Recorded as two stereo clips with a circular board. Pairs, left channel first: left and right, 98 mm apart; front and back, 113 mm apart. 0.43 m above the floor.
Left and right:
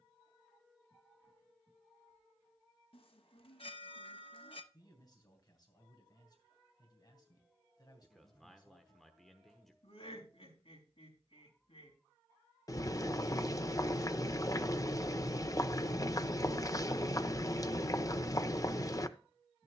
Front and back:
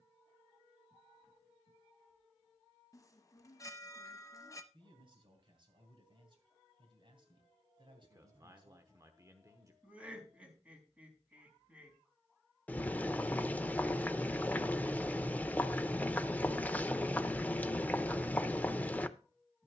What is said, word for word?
Missus Oldcastle, I would have answered had you asked me that I was because my life might be in danger.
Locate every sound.
2.9 s a chime: 60° left, 0.8 m
4.7 s a man speaking: 135° left, 2.5 m
8.0 s a man speaking: 175° left, 1.1 m
9.8 s laughter: 100° left, 4 m
12.7 s boiling: 70° left, 0.6 m